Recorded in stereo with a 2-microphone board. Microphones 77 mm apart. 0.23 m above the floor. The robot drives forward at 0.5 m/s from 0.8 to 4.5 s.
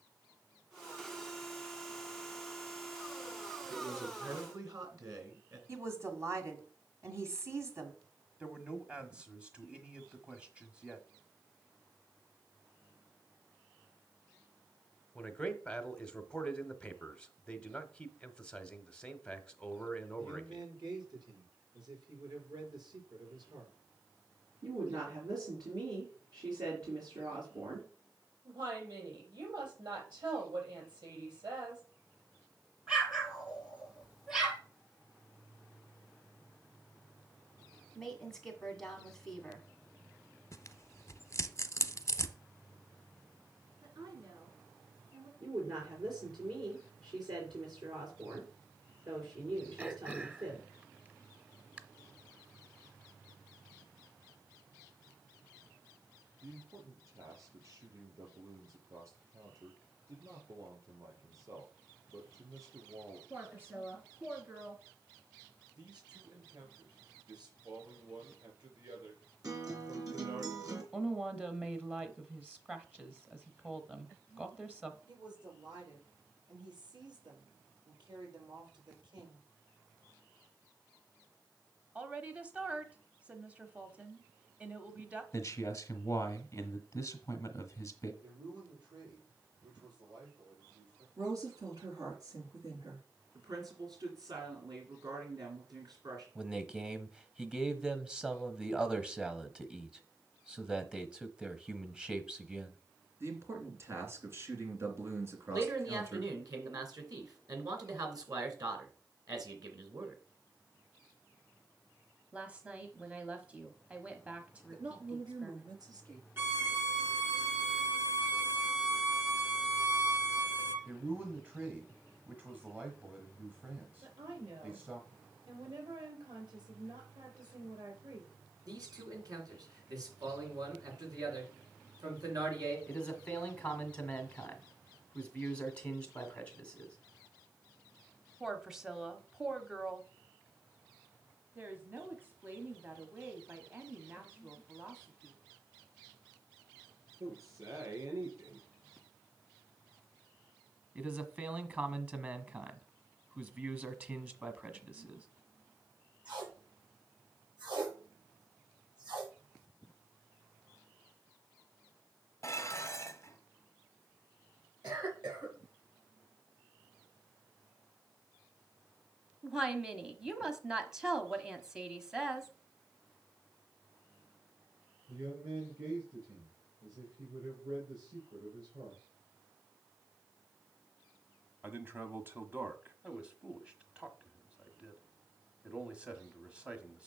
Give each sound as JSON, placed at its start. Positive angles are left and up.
{"t": 3.7, "sound": "a woman speaking", "side_deg": -50, "distance_m": 3.0}
{"t": 5.7, "sound": "a woman speaking", "side_deg": -40, "distance_m": 1.8}
{"t": 8.4, "sound": "a man speaking", "side_deg": -15, "distance_m": 1.4}
{"t": 15.2, "sound": "a man speaking", "side_deg": 15, "distance_m": 0.9}
{"t": 20.2, "sound": "a man speaking", "side_deg": -70, "distance_m": 4.0}
{"t": 24.6, "sound": "a woman speaking", "side_deg": -70, "distance_m": 3.5}
{"t": 28.4, "sound": "a woman speaking", "side_deg": -65, "distance_m": 6.0}
{"t": 32.9, "sound": "an explosion", "side_deg": -10, "distance_m": 3.0}
{"t": 38.0, "sound": "a woman speaking", "side_deg": 5, "distance_m": 2.0}
{"t": 40.5, "sound": "tearing paper", "side_deg": 40, "distance_m": 0.6}
{"t": 43.8, "sound": "a woman speaking", "side_deg": -65, "distance_m": 2.5}
{"t": 45.4, "sound": "a woman speaking", "side_deg": -70, "distance_m": 4.5}
{"t": 49.8, "sound": "throat clearing", "side_deg": -20, "distance_m": 0.8}
{"t": 56.4, "sound": "a man speaking", "side_deg": -45, "distance_m": 5.0}
{"t": 63.3, "sound": "a woman speaking", "side_deg": -25, "distance_m": 2.5}
{"t": 65.8, "sound": "a man speaking", "side_deg": -65, "distance_m": 4.5}
{"t": 69.4, "sound": "a guitar", "side_deg": -55, "distance_m": 2.0}
{"t": 70.9, "sound": "a woman speaking", "side_deg": -20, "distance_m": 1.2}
{"t": 75.1, "sound": "a woman speaking", "side_deg": -75, "distance_m": 5.0}
{"t": 82.0, "sound": "a woman speaking", "side_deg": -20, "distance_m": 1.0}
{"t": 85.3, "sound": "a man speaking", "side_deg": 40, "distance_m": 1.5}
{"t": 88.2, "sound": "a man speaking", "side_deg": -70, "distance_m": 6.0}
{"t": 91.2, "sound": "a woman speaking", "side_deg": -55, "distance_m": 3.0}
{"t": 93.3, "sound": "a woman speaking", "side_deg": -65, "distance_m": 2.5}
{"t": 96.3, "sound": "a man speaking", "side_deg": -10, "distance_m": 1.0}
{"t": 103.2, "sound": "a man speaking", "side_deg": -35, "distance_m": 2.5}
{"t": 105.5, "sound": "a man speaking", "side_deg": -55, "distance_m": 2.5}
{"t": 112.3, "sound": "a woman speaking", "side_deg": -15, "distance_m": 1.1}
{"t": 114.7, "sound": "a woman speaking", "side_deg": -60, "distance_m": 3.0}
{"t": 116.4, "sound": "a violin", "side_deg": -30, "distance_m": 1.6}
{"t": 120.8, "sound": "a man speaking", "side_deg": -25, "distance_m": 1.3}
{"t": 124.0, "sound": "a woman speaking", "side_deg": -65, "distance_m": 4.0}
{"t": 128.7, "sound": "a man speaking", "side_deg": -55, "distance_m": 3.5}
{"t": 132.9, "sound": "a man speaking", "side_deg": 15, "distance_m": 1.8}
{"t": 138.4, "sound": "a woman speaking", "side_deg": -5, "distance_m": 1.0}
{"t": 141.6, "sound": "a woman speaking", "side_deg": -25, "distance_m": 1.2}
{"t": 147.2, "sound": "a man speaking", "side_deg": -50, "distance_m": 5.5}
{"t": 150.9, "sound": "a man speaking", "side_deg": -25, "distance_m": 1.3}
{"t": 156.2, "sound": "tape being pulled", "side_deg": -75, "distance_m": 5.5}
{"t": 162.4, "sound": "dishes clattering", "side_deg": 40, "distance_m": 0.7}
{"t": 164.8, "sound": "a cough", "side_deg": -65, "distance_m": 5.0}
{"t": 169.4, "sound": "a woman speaking", "side_deg": -10, "distance_m": 1.1}
{"t": 175.1, "sound": "a man speaking", "side_deg": -60, "distance_m": 4.0}
{"t": 181.6, "sound": "a man speaking", "side_deg": -30, "distance_m": 1.1}
{"t": 183.0, "sound": "a man speaking", "side_deg": -15, "distance_m": 1.4}